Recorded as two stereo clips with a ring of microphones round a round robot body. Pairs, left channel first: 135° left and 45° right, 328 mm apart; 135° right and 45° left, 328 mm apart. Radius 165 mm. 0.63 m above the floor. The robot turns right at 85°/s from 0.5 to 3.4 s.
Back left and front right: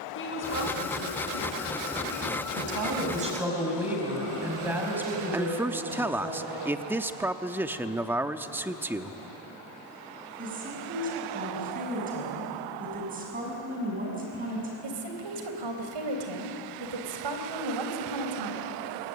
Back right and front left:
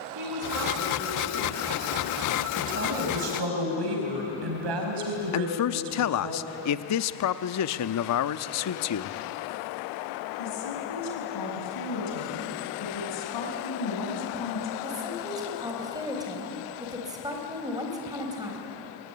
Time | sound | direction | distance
0.1 | a woman speaking | 80° left | 6.5 m
2.6 | a woman speaking | 30° right | 4.5 m
5.3 | a man speaking | 125° right | 0.8 m
10.4 | a woman speaking | 110° right | 6.5 m
14.8 | a woman speaking | 35° right | 3.5 m